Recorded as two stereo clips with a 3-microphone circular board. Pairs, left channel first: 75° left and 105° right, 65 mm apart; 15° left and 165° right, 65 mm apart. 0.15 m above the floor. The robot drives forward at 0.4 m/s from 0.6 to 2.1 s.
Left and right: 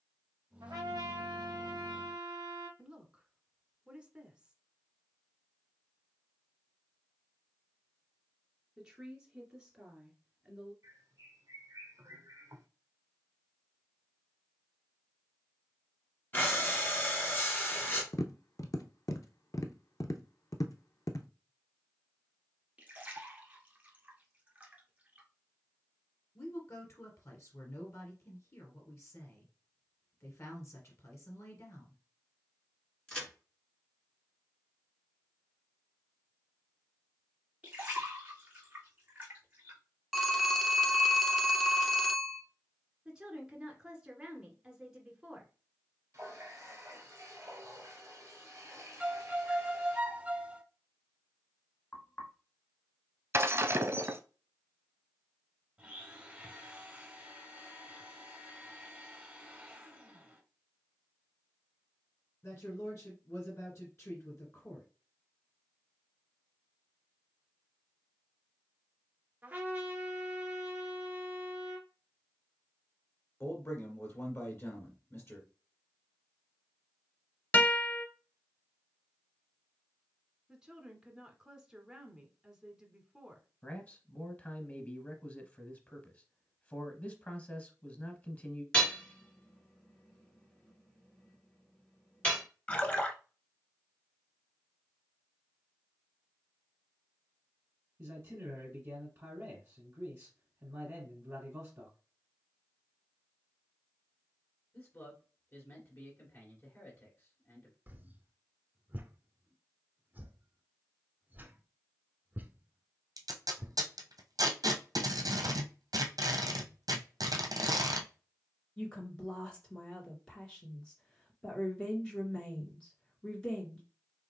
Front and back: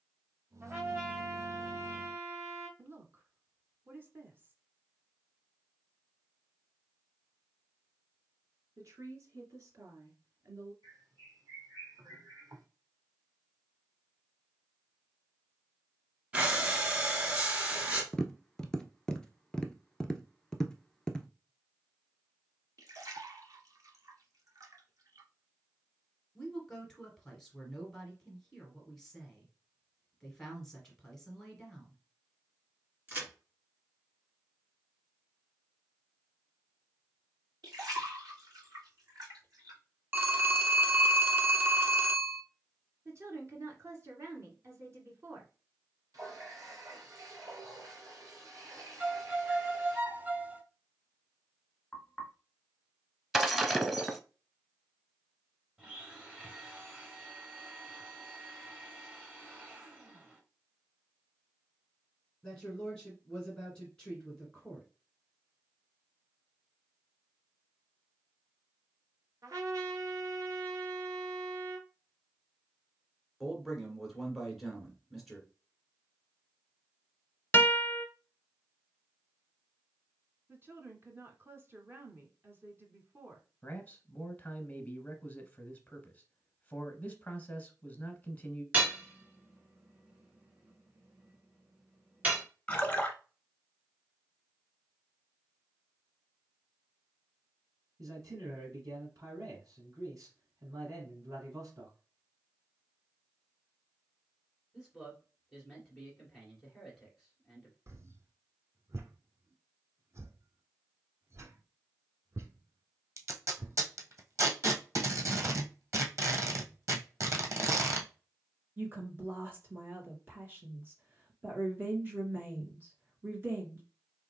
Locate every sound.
0.6 s a trumpet: 105° right, 1.9 m; by 2.7 s 120° right, 2 m
2.8 s a woman speaking: 175° right, 1.2 m
8.8 s a woman speaking: 175° left, 1.9 m
10.8 s a bird: 145° right, 1.1 m
16.3 s breathing: 130° left, 1.3 m
18.1 s tapping: 95° left, 0.7 m
22.8 s a splash: 170° right, 1.3 m
26.4 s a woman speaking: 95° left, 2 m
33.1 s a crack: 145° left, 2.5 m
37.6 s a splash: 170° right, 2.5 m
40.1 s a phone ringing: 165° left, 1.0 m
43.0 s a woman speaking: straight behind, 2.0 m
46.1 s a running tap: 145° right, 2 m
49.0 s a violin: 150° right, 0.6 m
51.9 s knocking: 95° left, 1.6 m
53.3 s breaking glass: 80° right, 0.6 m
55.8 s a blender: 145° right, 1.5 m
62.4 s a man speaking: 95° left, 2 m
69.4 s a trumpet: 165° right, 1.2 m
73.4 s a man speaking: 105° left, 2 m
77.5 s a guitar: 45° left, 0.6 m
80.5 s a woman speaking: 175° left, 1.3 m
83.6 s a man speaking: 55° left, 1.1 m
88.7 s hammering: 135° left, 1.9 m
92.7 s a splash: 55° left, 1.0 m
98.0 s a man speaking: 155° right, 3 m
104.7 s a man speaking: 110° left, 2 m
107.9 s a whoosh: 155° right, 0.8 m
113.2 s tape being pulled: 120° right, 1.2 m
118.8 s a woman speaking: 145° left, 2.0 m